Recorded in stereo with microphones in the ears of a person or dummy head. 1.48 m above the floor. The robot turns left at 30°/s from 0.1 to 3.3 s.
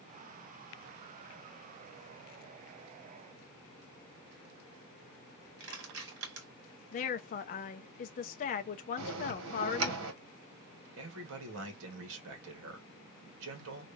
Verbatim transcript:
There, thought I, is the stag which once fell far in the... Everybody liked and respected her. Gentle,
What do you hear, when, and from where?
5.6 s crushing: 60° right (ahead or behind), 2.0 m
6.9 s a woman speaking: 45° left (ahead or behind), 0.5 m
9.0 s a bell: 70° right (ahead or behind), 1.6 m
11.0 s a man speaking: 65° right (ahead or behind), 1.4 m